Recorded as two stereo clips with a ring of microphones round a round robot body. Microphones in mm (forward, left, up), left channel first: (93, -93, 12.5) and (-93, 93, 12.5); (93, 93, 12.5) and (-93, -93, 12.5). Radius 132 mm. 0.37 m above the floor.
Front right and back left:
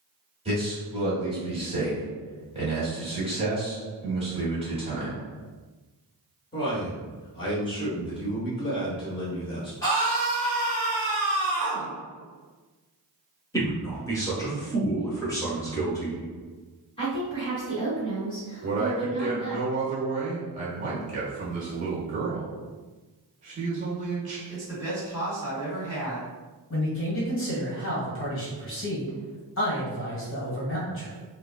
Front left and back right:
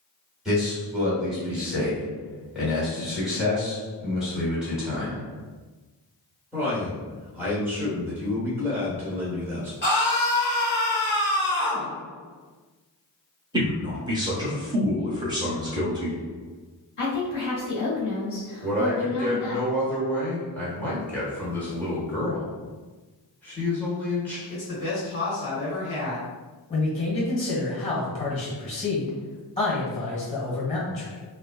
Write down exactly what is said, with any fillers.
This will at least be safe. And as to success, we must leave it to time. Why, I am certain that he will be glad to lend you that. Ah! He would not be such a fool if her son is guilty. I think perhaps the oak knows. What I could get no other way, I might get from this little girl. She is only a ch- It's the best toss I've ever had. When we came to consider how the party should proceed, I advised the over mountain trip.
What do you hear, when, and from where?
0.5 s a man speaking: 140° left, 1.4 m
6.5 s a man speaking: 65° right, 0.9 m
9.8 s a scream: 25° left, 1.7 m
13.5 s a man speaking: 95° right, 0.9 m
17.0 s a woman speaking: 20° left, 1.7 m
18.6 s a man speaking: 120° left, 1.0 m
24.5 s a man speaking: 60° left, 1.9 m
26.7 s a man speaking: 15° right, 1.4 m